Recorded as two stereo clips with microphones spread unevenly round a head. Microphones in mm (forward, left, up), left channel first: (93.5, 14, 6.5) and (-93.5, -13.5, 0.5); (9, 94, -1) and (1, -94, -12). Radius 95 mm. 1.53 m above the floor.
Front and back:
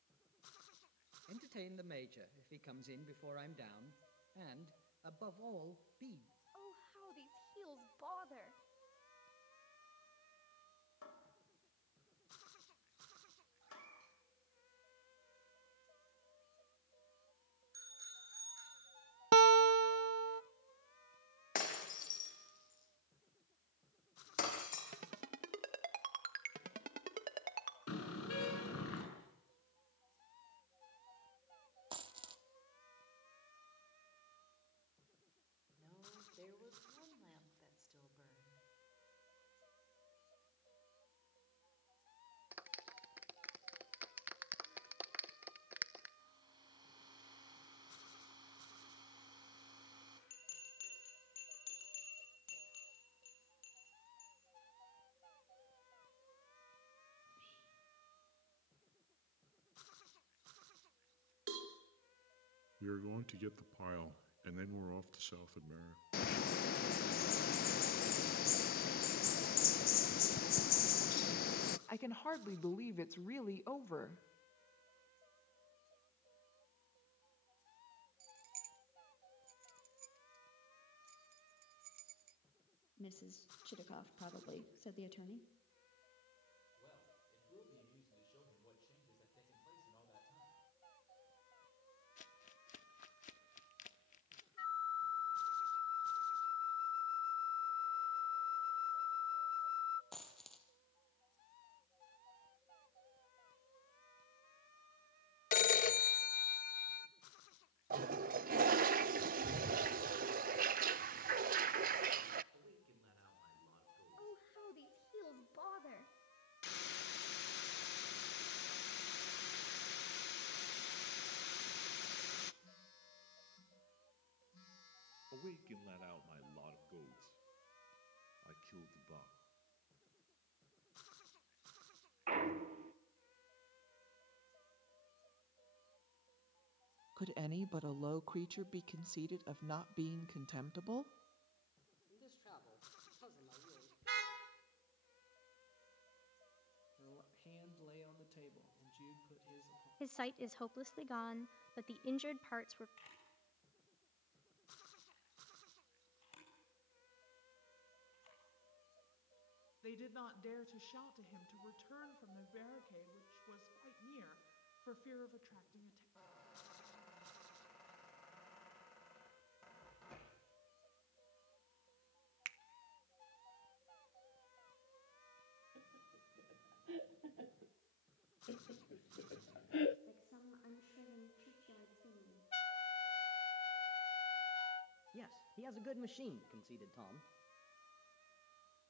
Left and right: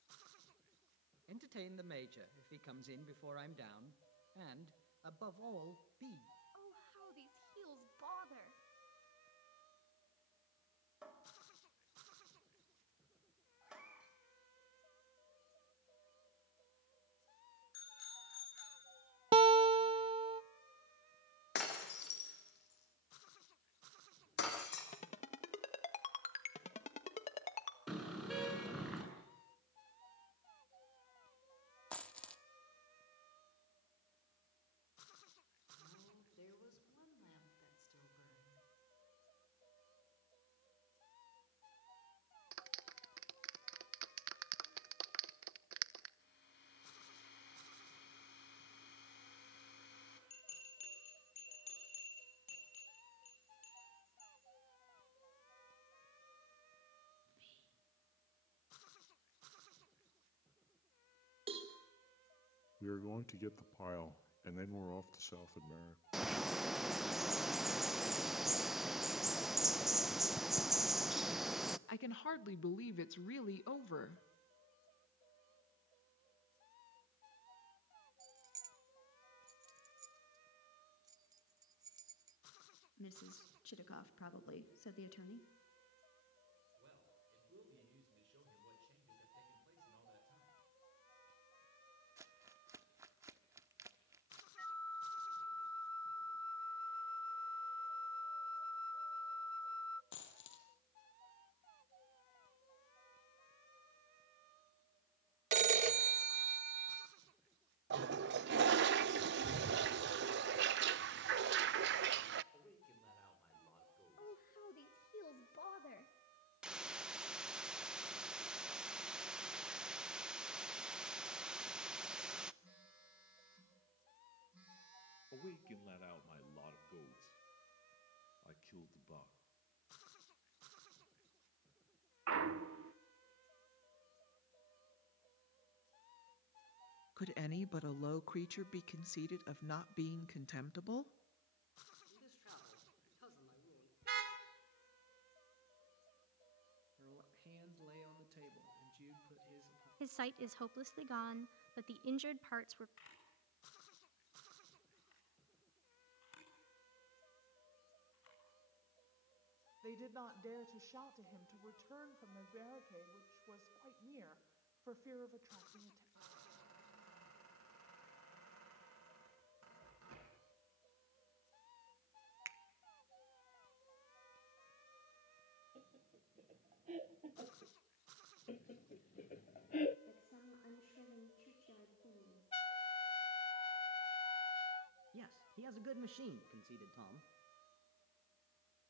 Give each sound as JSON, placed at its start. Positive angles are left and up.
{"t": 1.3, "sound": "a man speaking", "azimuth_deg": -125, "distance_m": 1.3}
{"t": 6.5, "sound": "a woman speaking", "azimuth_deg": -85, "distance_m": 1.1}
{"t": 11.0, "sound": "a cupboard door", "azimuth_deg": -5, "distance_m": 6.0}
{"t": 13.6, "sound": "a cat meowing", "azimuth_deg": 180, "distance_m": 6.0}
{"t": 17.7, "sound": "a bicycle bell", "azimuth_deg": 115, "distance_m": 7.0}
{"t": 19.3, "sound": "a guitar", "azimuth_deg": -155, "distance_m": 0.7}
{"t": 21.6, "sound": "breaking glass", "azimuth_deg": 55, "distance_m": 6.5}
{"t": 24.9, "sound": "a ringtone", "azimuth_deg": 140, "distance_m": 1.3}
{"t": 27.9, "sound": "a car horn", "azimuth_deg": 0, "distance_m": 8.0}
{"t": 31.9, "sound": "a dropped coin", "azimuth_deg": 155, "distance_m": 1.1}
{"t": 35.8, "sound": "a woman speaking", "azimuth_deg": 100, "distance_m": 5.0}
{"t": 42.5, "sound": "a clap", "azimuth_deg": -90, "distance_m": 0.9}
{"t": 46.2, "sound": "a hair dryer", "azimuth_deg": 120, "distance_m": 4.5}
{"t": 50.3, "sound": "a bell", "azimuth_deg": 35, "distance_m": 9.5}
{"t": 57.2, "sound": "whispering", "azimuth_deg": -120, "distance_m": 0.8}
{"t": 61.5, "sound": "a cowbell", "azimuth_deg": -155, "distance_m": 4.5}
{"t": 62.8, "sound": "a man speaking", "azimuth_deg": 165, "distance_m": 0.9}
{"t": 66.1, "sound": "a bird", "azimuth_deg": 0, "distance_m": 0.7}
{"t": 71.9, "sound": "a woman speaking", "azimuth_deg": 85, "distance_m": 1.1}
{"t": 78.2, "sound": "keys jangling", "azimuth_deg": -160, "distance_m": 0.7}
{"t": 83.0, "sound": "a woman speaking", "azimuth_deg": 70, "distance_m": 2.5}
{"t": 86.8, "sound": "a man speaking", "azimuth_deg": -60, "distance_m": 7.5}
{"t": 92.2, "sound": "crumpling", "azimuth_deg": -20, "distance_m": 1.3}
{"t": 94.6, "sound": "a flute", "azimuth_deg": 5, "distance_m": 0.5}
{"t": 100.1, "sound": "a dropped coin", "azimuth_deg": 95, "distance_m": 3.5}
{"t": 105.5, "sound": "a phone ringing", "azimuth_deg": -40, "distance_m": 1.4}
{"t": 107.9, "sound": "a toilet flushing", "azimuth_deg": -125, "distance_m": 0.7}
{"t": 112.5, "sound": "a man speaking", "azimuth_deg": 170, "distance_m": 6.5}
{"t": 114.2, "sound": "a woman speaking", "azimuth_deg": 45, "distance_m": 1.4}
{"t": 116.6, "sound": "a hiss", "azimuth_deg": -5, "distance_m": 0.8}
{"t": 122.6, "sound": "a phone buzzing", "azimuth_deg": -10, "distance_m": 8.5}
{"t": 125.3, "sound": "a man speaking", "azimuth_deg": 140, "distance_m": 1.7}
{"t": 132.3, "sound": "a clunk", "azimuth_deg": -115, "distance_m": 1.2}
{"t": 137.2, "sound": "a woman speaking", "azimuth_deg": 125, "distance_m": 0.6}
{"t": 142.1, "sound": "a man speaking", "azimuth_deg": 75, "distance_m": 4.0}
{"t": 144.0, "sound": "a car horn", "azimuth_deg": -135, "distance_m": 4.0}
{"t": 147.0, "sound": "a man speaking", "azimuth_deg": -50, "distance_m": 2.5}
{"t": 150.0, "sound": "a woman speaking", "azimuth_deg": -80, "distance_m": 0.6}
{"t": 153.0, "sound": "a camera shutter", "azimuth_deg": 65, "distance_m": 9.5}
{"t": 159.8, "sound": "a woman speaking", "azimuth_deg": -15, "distance_m": 3.0}
{"t": 166.2, "sound": "a squeak", "azimuth_deg": -75, "distance_m": 8.5}
{"t": 172.4, "sound": "a finger snap", "azimuth_deg": -170, "distance_m": 0.7}
{"t": 175.8, "sound": "laughter", "azimuth_deg": -145, "distance_m": 0.9}
{"t": 178.5, "sound": "laughter", "azimuth_deg": 35, "distance_m": 0.7}
{"t": 180.1, "sound": "a woman speaking", "azimuth_deg": 45, "distance_m": 4.5}
{"t": 182.5, "sound": "a trumpet", "azimuth_deg": 50, "distance_m": 1.3}
{"t": 185.1, "sound": "a man speaking", "azimuth_deg": -80, "distance_m": 1.2}